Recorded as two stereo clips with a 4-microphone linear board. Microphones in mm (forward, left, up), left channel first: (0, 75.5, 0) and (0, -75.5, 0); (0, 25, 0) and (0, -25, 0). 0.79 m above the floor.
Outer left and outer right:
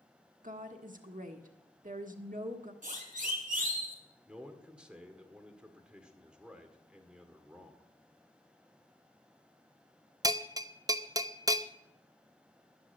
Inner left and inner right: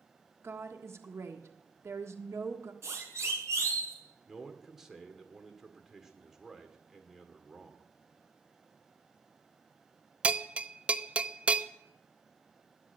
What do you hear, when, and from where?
0.4 s a woman speaking: 65° right (ahead or behind), 1.4 m
2.8 s a siren: 60° right (ahead or behind), 6 m; by 4.0 s 65° right (ahead or behind), 5.5 m
4.3 s a man speaking: 5° right (ahead or behind), 1.7 m
10.2 s a bell: 25° right (ahead or behind), 0.5 m